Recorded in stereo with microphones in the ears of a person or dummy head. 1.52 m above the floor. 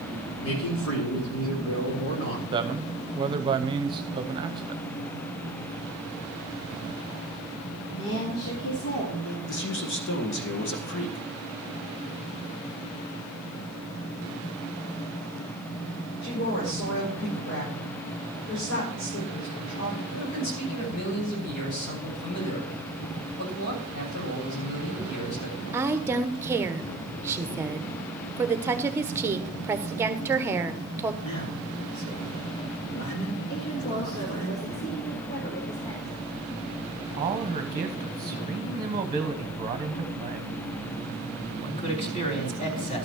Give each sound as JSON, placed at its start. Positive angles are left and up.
{"t": 0.4, "sound": "a man speaking", "side_deg": 80, "distance_m": 4.0}
{"t": 2.5, "sound": "a man speaking", "side_deg": -30, "distance_m": 0.9}
{"t": 7.9, "sound": "a woman speaking", "side_deg": 80, "distance_m": 3.5}
{"t": 9.4, "sound": "a man speaking", "side_deg": 65, "distance_m": 1.7}
{"t": 16.2, "sound": "a woman speaking", "side_deg": 85, "distance_m": 7.5}
{"t": 20.1, "sound": "a man speaking", "side_deg": 85, "distance_m": 7.0}
{"t": 25.7, "sound": "a woman speaking", "side_deg": -15, "distance_m": 1.0}
{"t": 31.2, "sound": "a man speaking", "side_deg": 90, "distance_m": 4.5}
{"t": 33.5, "sound": "a woman speaking", "side_deg": 55, "distance_m": 2.0}
{"t": 37.2, "sound": "a man speaking", "side_deg": -25, "distance_m": 1.0}
{"t": 41.6, "sound": "a man speaking", "side_deg": 30, "distance_m": 3.5}